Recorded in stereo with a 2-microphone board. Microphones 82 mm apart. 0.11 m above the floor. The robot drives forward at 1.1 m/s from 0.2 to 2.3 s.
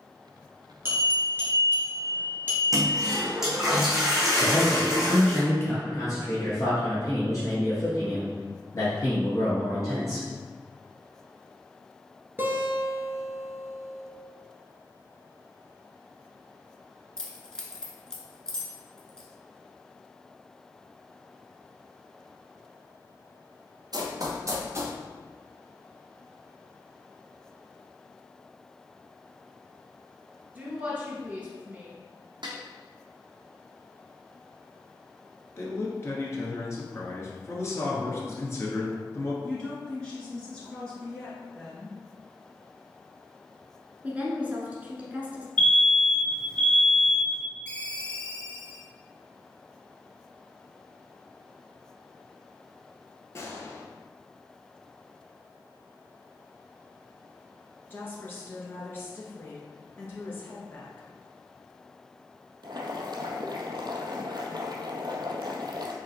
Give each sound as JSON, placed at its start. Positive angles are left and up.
{"t": 0.8, "sound": "a bell", "side_deg": -30, "distance_m": 1.5}
{"t": 2.7, "sound": "a toilet flushing", "side_deg": -5, "distance_m": 1.6}
{"t": 4.4, "sound": "a man speaking", "side_deg": 30, "distance_m": 1.9}
{"t": 5.8, "sound": "a man speaking", "side_deg": 45, "distance_m": 1.5}
{"t": 12.4, "sound": "a guitar", "side_deg": -30, "distance_m": 1.1}
{"t": 17.2, "sound": "keys jangling", "side_deg": 10, "distance_m": 0.9}
{"t": 23.9, "sound": "running footsteps", "side_deg": -55, "distance_m": 1.8}
{"t": 30.6, "sound": "a woman speaking", "side_deg": -20, "distance_m": 1.9}
{"t": 32.4, "sound": "a snare drum", "side_deg": -75, "distance_m": 1.4}
{"t": 35.6, "sound": "a man speaking", "side_deg": 35, "distance_m": 1.3}
{"t": 39.4, "sound": "a woman speaking", "side_deg": 10, "distance_m": 1.8}
{"t": 44.0, "sound": "a woman speaking", "side_deg": -20, "distance_m": 1.1}
{"t": 45.6, "sound": "an alarm", "side_deg": 15, "distance_m": 1.5}
{"t": 47.7, "sound": "a ringtone", "side_deg": 15, "distance_m": 0.6}
{"t": 53.4, "sound": "a gunshot", "side_deg": 35, "distance_m": 1.0}
{"t": 57.9, "sound": "a woman speaking", "side_deg": 30, "distance_m": 1.3}
{"t": 62.6, "sound": "boiling", "side_deg": -65, "distance_m": 0.7}